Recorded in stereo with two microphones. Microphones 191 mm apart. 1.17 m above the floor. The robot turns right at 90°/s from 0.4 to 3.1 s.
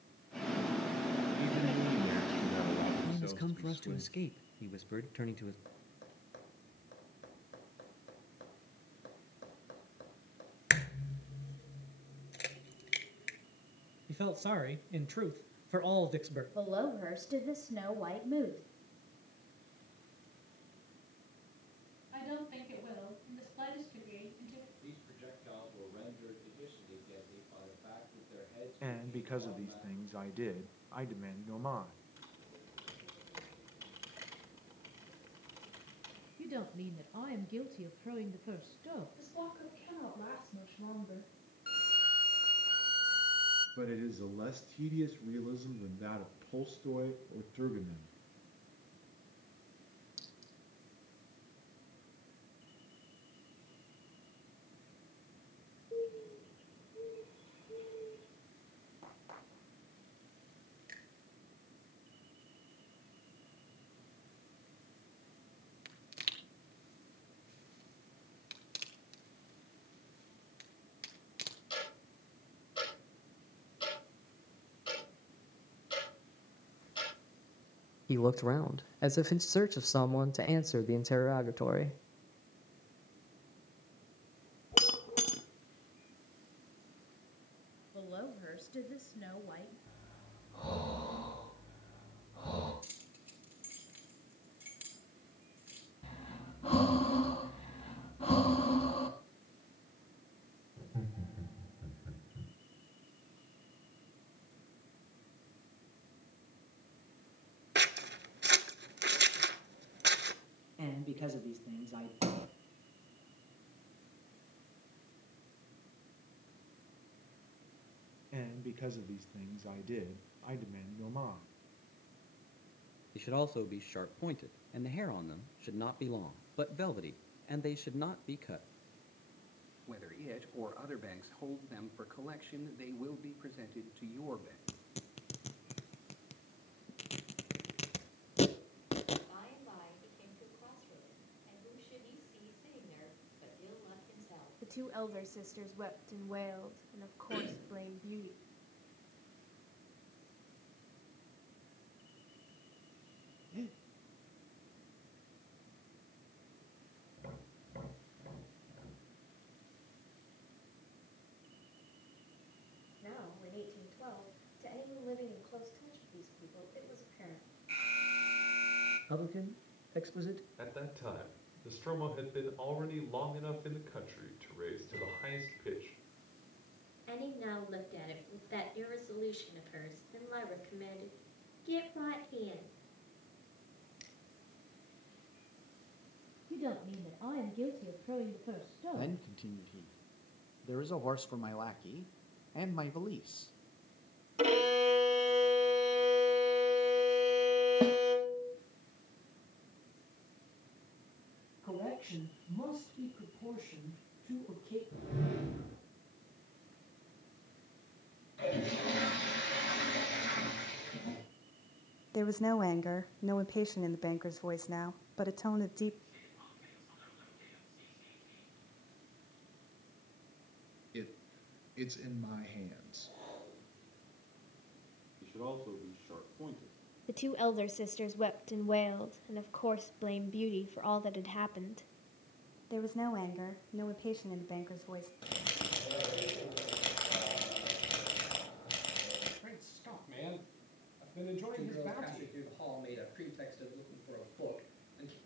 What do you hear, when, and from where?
1.4 s a man speaking: 85° right, 1.3 m; by 4.0 s 70° left, 1.3 m
3.0 s a man speaking: 60° left (ahead or behind), 0.7 m
5.7 s tapping: 80° left, 3.5 m
10.7 s a crack: 65° left (ahead or behind), 0.7 m
14.1 s a man speaking: 65° right (ahead or behind), 0.8 m
16.6 s a woman speaking: 20° right (ahead or behind), 1.8 m
22.1 s a woman speaking: 45° right (ahead or behind), 9.5 m
24.8 s a man speaking: 35° right (ahead or behind), 8.5 m
28.8 s a man speaking: 10° right (ahead or behind), 1.0 m
32.2 s typing on a keyboard: 15° right (ahead or behind), 2.5 m
36.4 s a woman speaking: 50° right (ahead or behind), 1.2 m
39.2 s a woman speaking: 55° left (ahead or behind), 6.5 m
41.7 s a violin: 50° left (ahead or behind), 1.0 m
43.8 s a man speaking: 80° right, 1.2 m
50.2 s a clink: 15° right (ahead or behind), 2.5 m
55.9 s a bird: 30° left (ahead or behind), 1.7 m
59.0 s a crack: 30° right (ahead or behind), 8 m
60.9 s a finger snap: 50° right (ahead or behind), 1.6 m
65.8 s a pop: 60° right (ahead or behind), 1.8 m
71.7 s ticking: 25° left (ahead or behind), 6 m
78.1 s a man speaking: 15° left (ahead or behind), 0.5 m
84.7 s breaking glass: 40° left (ahead or behind), 0.9 m
87.9 s a woman speaking: 85° left, 1.6 m
89.9 s breathing: 25° left (ahead or behind), 4.5 m
92.8 s keys jangling: 10° right (ahead or behind), 2.5 m
96.0 s breathing: 30° left (ahead or behind), 1.4 m
100.8 s laughter: 20° right (ahead or behind), 3 m
107.8 s scissors: 65° right (ahead or behind), 0.6 m
110.8 s a man speaking: 35° right (ahead or behind), 1.9 m
112.2 s a sliding door: 35° right (ahead or behind), 0.7 m
118.3 s a man speaking: 45° right (ahead or behind), 0.8 m
123.2 s a man speaking: 55° left (ahead or behind), 0.5 m
129.9 s a man speaking: 10° right (ahead or behind), 1.4 m
134.7 s tearing paper: 35° left (ahead or behind), 0.6 m
139.3 s a woman speaking: 35° left (ahead or behind), 4.5 m
144.6 s a woman speaking: 15° right (ahead or behind), 1.3 m
147.3 s throat clearing: 80° right, 3 m
153.5 s breathing: 40° right (ahead or behind), 1.4 m
157.2 s tapping: 45° right (ahead or behind), 8 m
163.0 s a woman speaking: 55° left (ahead or behind), 6 m
167.7 s an alarm: 30° right (ahead or behind), 1.7 m
169.1 s a man speaking: 70° right (ahead or behind), 1.3 m
170.6 s a man speaking: 10° right (ahead or behind), 4.5 m
174.9 s a microwave: 40° left (ahead or behind), 2.5 m
177.1 s a woman speaking: 70° left (ahead or behind), 3.5 m
184.0 s a finger snap: 5° right (ahead or behind), 3.5 m
186.5 s a woman speaking: 35° right (ahead or behind), 1.9 m
188.9 s a man speaking: 25° left (ahead or behind), 0.9 m
194.4 s a violin: 35° right (ahead or behind), 2 m
197.8 s a snare drum: 20° right (ahead or behind), 1.4 m
201.6 s a man speaking: 10° left (ahead or behind), 7.5 m
204.9 s a whoosh: 85° left, 8 m
208.4 s a toilet flushing: 75° left (ahead or behind), 5 m
212.1 s a woman speaking: 20° left (ahead or behind), 0.6 m
216.0 s whispering: centre (ahead or behind), 3.5 m
220.9 s a man speaking: 70° right (ahead or behind), 1.4 m
222.9 s a whoosh: 45° right (ahead or behind), 8 m
225.2 s a man speaking: 20° right (ahead or behind), 2.5 m
227.1 s a woman speaking: 35° left (ahead or behind), 0.7 m
232.7 s a woman speaking: 20° left (ahead or behind), 1.3 m
235.2 s a bell: 25° left (ahead or behind), 3 m
239.4 s a man speaking: 45° left (ahead or behind), 7 m
241.5 s a man speaking: 75° left (ahead or behind), 7 m